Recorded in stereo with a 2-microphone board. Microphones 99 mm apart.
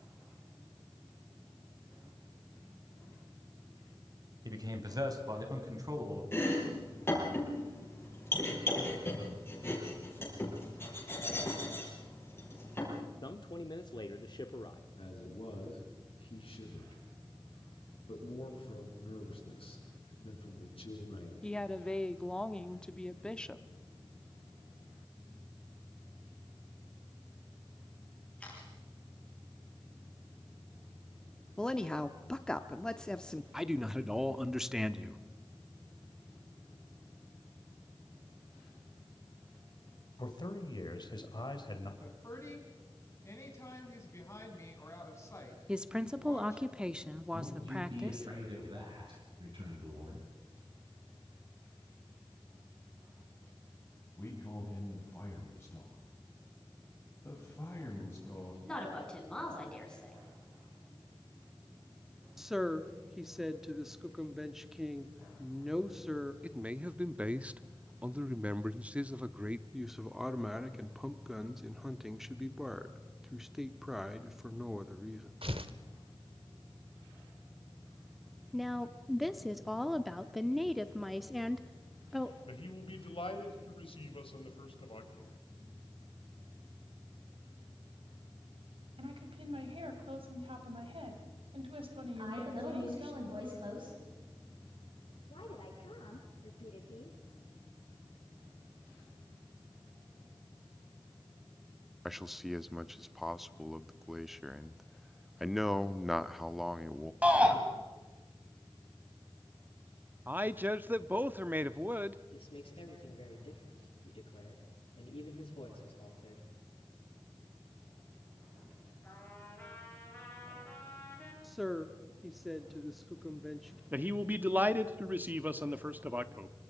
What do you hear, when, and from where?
4.5 s a man speaking: 45° right (ahead or behind), 2 m; by 6.2 s 40° right (ahead or behind), 4.5 m
6.3 s chopping: 25° left (ahead or behind), 6.5 m
13.2 s a man speaking: 50° left (ahead or behind), 1.1 m
15.0 s a man speaking: 75° left (ahead or behind), 5.5 m
21.4 s a woman speaking: 10° left (ahead or behind), 0.8 m
28.4 s a camera shutter: 15° left (ahead or behind), 7 m
31.6 s a woman speaking: 10° left (ahead or behind), 0.7 m
33.5 s a man speaking: 5° right (ahead or behind), 0.9 m
40.2 s a man speaking: 50° left (ahead or behind), 2 m
42.0 s a woman speaking: 30° left (ahead or behind), 4 m
45.7 s a woman speaking: 10° right (ahead or behind), 0.9 m
47.3 s a man speaking: 60° right (ahead or behind), 7 m
54.2 s a man speaking: 25° left (ahead or behind), 4 m
58.6 s a woman speaking: 10° left (ahead or behind), 6.5 m
62.4 s a woman speaking: 5° right (ahead or behind), 1.0 m
66.4 s a man speaking: 15° right (ahead or behind), 0.6 m
69.7 s a man speaking: 5° right (ahead or behind), 1.0 m
75.4 s tearing paper: 75° right (ahead or behind), 1.1 m
78.5 s a woman speaking: centre (ahead or behind), 0.7 m
82.5 s a man speaking: 70° left (ahead or behind), 3 m
89.0 s a woman speaking: 75° right (ahead or behind), 3 m
92.2 s a woman speaking: 60° right (ahead or behind), 4 m
95.3 s a woman speaking: 80° left, 9 m
102.0 s a man speaking: centre (ahead or behind), 0.6 m
107.2 s a shout: 15° right (ahead or behind), 3.5 m
110.3 s a man speaking: 20° right (ahead or behind), 0.6 m
112.3 s a man speaking: 85° left, 9 m
119.0 s a trumpet: 20° left (ahead or behind), 6.5 m
121.4 s a woman speaking: centre (ahead or behind), 0.9 m
123.9 s a man speaking: 20° right (ahead or behind), 0.8 m